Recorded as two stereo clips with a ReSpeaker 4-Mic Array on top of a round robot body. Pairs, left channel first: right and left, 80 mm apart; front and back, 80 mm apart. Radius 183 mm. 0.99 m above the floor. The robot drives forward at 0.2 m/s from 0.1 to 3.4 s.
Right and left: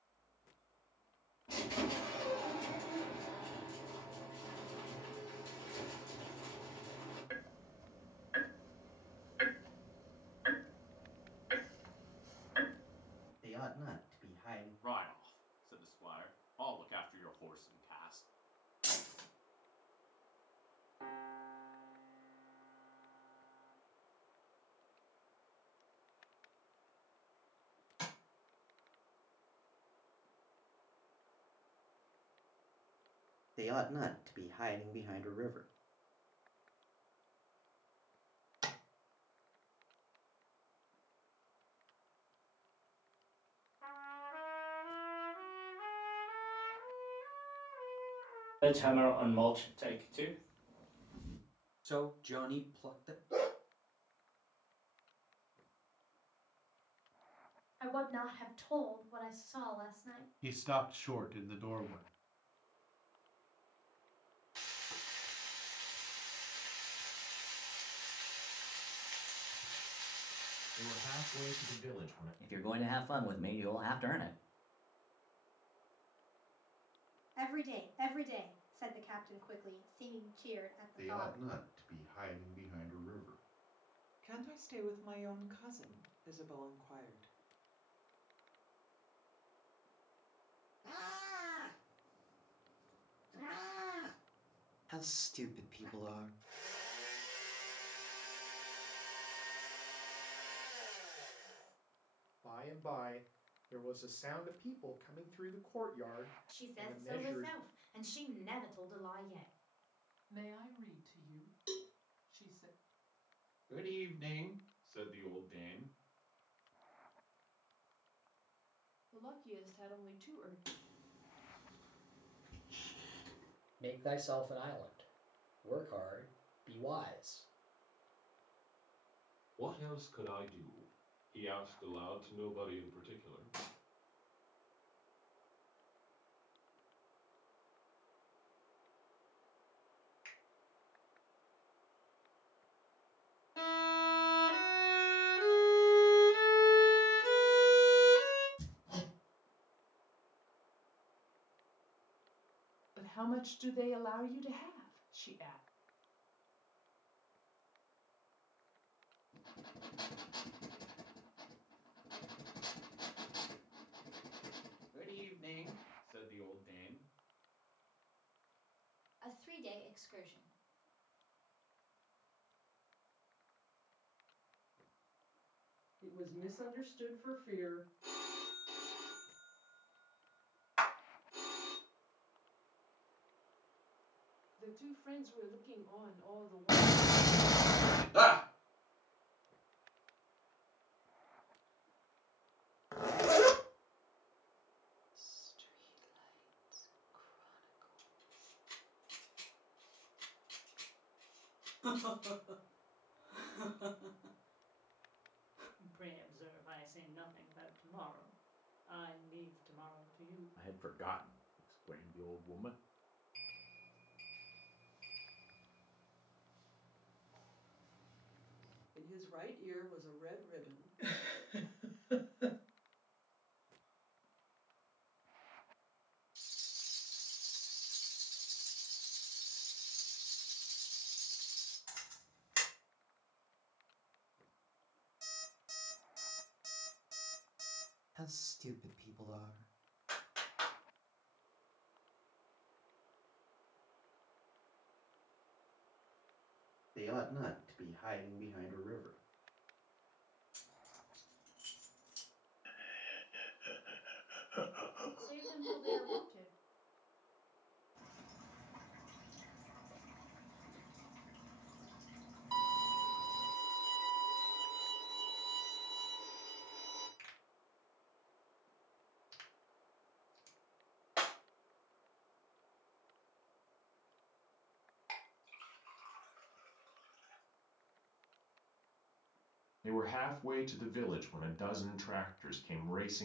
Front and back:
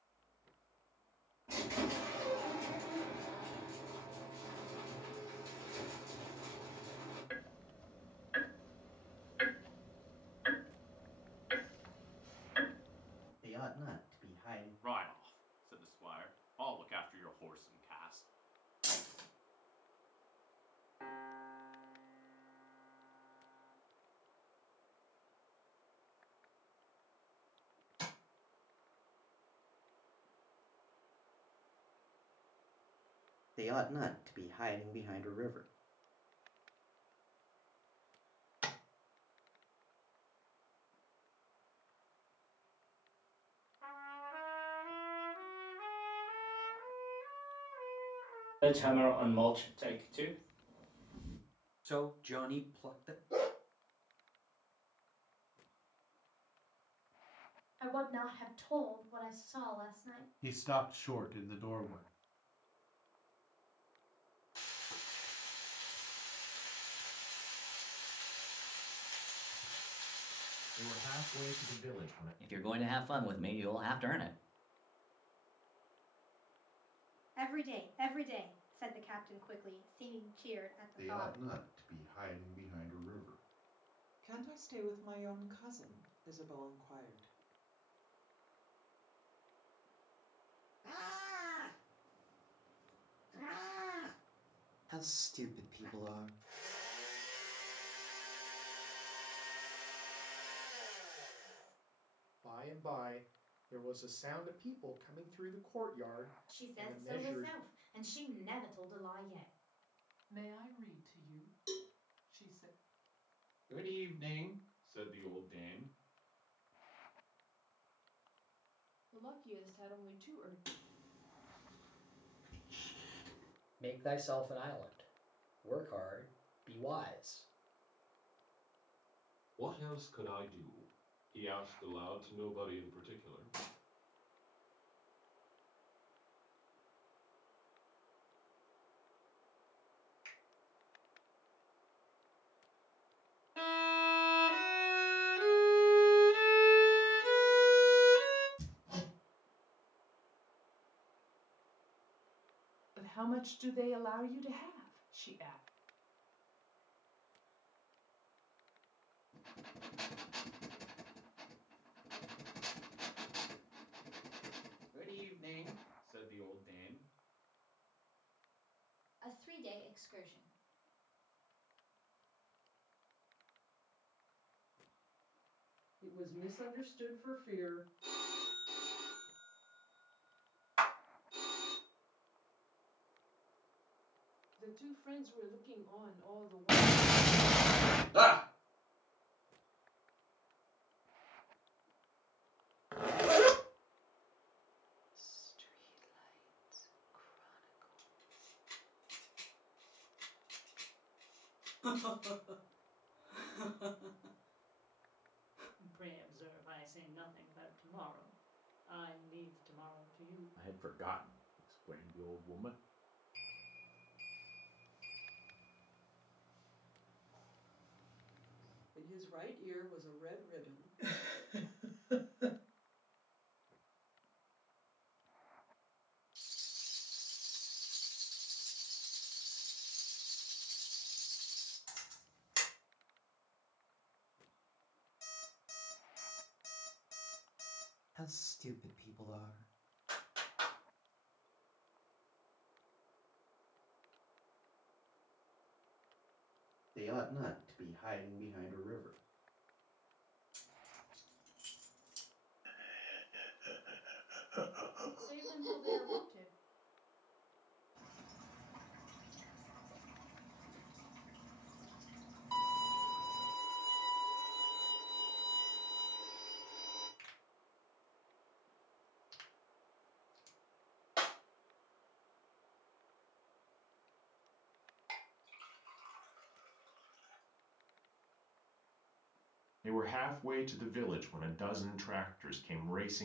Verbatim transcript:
They ought not to be hiding. Ride off, said the squire. I'll look after your horse and cast. They ought not to be hiding behind a river. Sledgehammer on mulch, take two. So Johnny plucked it. I would not have told what I saw last night. He stopped short in the doorway. They were halfway to the village when I... If you're going to have fun with me, you'll have to earn it. Every day, every day, said the captain quickly, seeming cheered at the they thought. They ought not to be hiding behind a river. Can't I stay with my young cousin? Isabel inquired. Ah! Ah! How stupid people are. By and by, there was a sound of people coming through the courtyard. She said so measured... herself, and she never told a lie yet. May I read to you? She said. Good evening, said the old dame. The luckiest had only two urchins. Make thyself an island. Work hard, be wise. What else could I do? He asked aloud to nobody in particular. But how much do they allow you to have? She asked. Good evening, said the old dame. A three-day excursion. It was misunderstood for fear. The two friends were looking on all the while. Ah! Streetlights Chronicle. Pray observe, I say nothing about tomorrow. I leave tomorrow to you. I had forgotten, explained the old woman. In his right ear was a red ribbon. How stupid people are. They ought not to be hiding behind a river. Save them till they are wanted. They were halfway to the village when a dozen tractors came racing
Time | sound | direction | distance
1.5 | a squeak | 125° right | 0.8 m
7.3 | ticking | 70° left | 0.8 m
13.4 | a man speaking | straight behind | 1.8 m
14.8 | a man speaking | 110° right | 0.9 m
18.8 | crumpling | 160° right | 1.1 m
21.0 | a piano | 110° left | 0.8 m
28.0 | tapping | 170° left | 1.4 m
33.6 | a man speaking | 130° left | 0.7 m
38.6 | tapping | 110° left | 0.7 m
43.8 | a trumpet | 145° right | 0.7 m
48.6 | hammering | 140° left | 1.3 m
51.9 | a man speaking | 110° left | 0.9 m
53.3 | a dog barking | 145° left | 0.6 m
57.8 | a woman speaking | 175° left | 1.9 m
60.4 | a man speaking | 30° left | 1.0 m
64.5 | frying | 45° left | 0.6 m
70.8 | a man speaking | straight behind | 1.9 m
72.4 | a man speaking | 95° right | 0.8 m
77.4 | a woman speaking | 115° left | 1.1 m
81.0 | a man speaking | straight behind | 1.6 m
84.2 | a woman speaking | 160° left | 1.0 m
90.8 | a cat meowing | 95° right | 1.0 m
94.9 | a man speaking | 170° right | 0.8 m
96.4 | a blender | 130° left | 1.9 m
102.4 | a man speaking | 155° right | 0.7 m
106.5 | a woman speaking | 175° right | 1.5 m
110.3 | a woman speaking | 130° left | 1.3 m
111.7 | a cowbell | 155° left | 1.0 m
113.7 | a man speaking | 175° left | 1.6 m
119.1 | a woman speaking | 175° left | 1.1 m
120.7 | writing | 130° left | 1.9 m
123.8 | a man speaking | 95° left | 0.6 m
129.6 | a man speaking | 160° left | 1.7 m
133.5 | a gunshot | 165° left | 1.6 m
140.2 | a finger snap | 165° right | 1.4 m
143.6 | a violin | 125° right | 1.2 m
148.6 | hammering | 135° right | 1.2 m
153.0 | a woman speaking | 135° right | 0.8 m
159.3 | breathing | 85° right | 0.5 m
164.9 | a man speaking | 140° right | 1.1 m
169.2 | a woman speaking | 175° left | 1.6 m
176.0 | a woman speaking | 140° left | 1.7 m
178.0 | a phone ringing | 145° left | 1.3 m
180.8 | a clap | 170° left | 1.9 m
184.6 | a woman speaking | 150° left | 1.5 m
186.7 | an explosion | 85° right | 0.5 m
188.1 | a shout | 175° left | 1.2 m
192.9 | a zipper | 120° right | 0.8 m
195.2 | whispering | 75° left | 0.6 m
198.0 | a camera shutter | 90° right | 0.6 m
201.8 | laughter | 125° left | 1.1 m
205.8 | a woman speaking | 140° left | 1.2 m
210.6 | a man speaking | 150° right | 0.5 m
213.3 | a sliding door | straight behind | 1.8 m
218.9 | a woman speaking | 155° left | 1.2 m
221.0 | a giggle | 150° right | 1.1 m
226.3 | a rattle | 145° left | 1.4 m
231.9 | a camera shutter | 155° left | 1.6 m
235.2 | an alarm clock | 45° left | 0.6 m
238.2 | a man speaking | 50° left | 0.6 m
240.1 | a clap | 170° right | 1.0 m
246.9 | a man speaking | 170° left | 1.5 m
250.5 | keys jangling | 155° left | 1.5 m
252.7 | laughter | 150° right | 0.5 m
255.2 | a woman speaking | 145° right | 1.2 m
257.9 | dripping | 150° left | 1.4 m
262.5 | a violin | 130° left | 0.9 m
267.2 | a pop | 140° left | 1.3 m
271.2 | breaking glass | 160° left | 1.1 m
275.1 | a clink | 170° right | 0.6 m
279.8 | a man speaking | 125° right | 1.3 m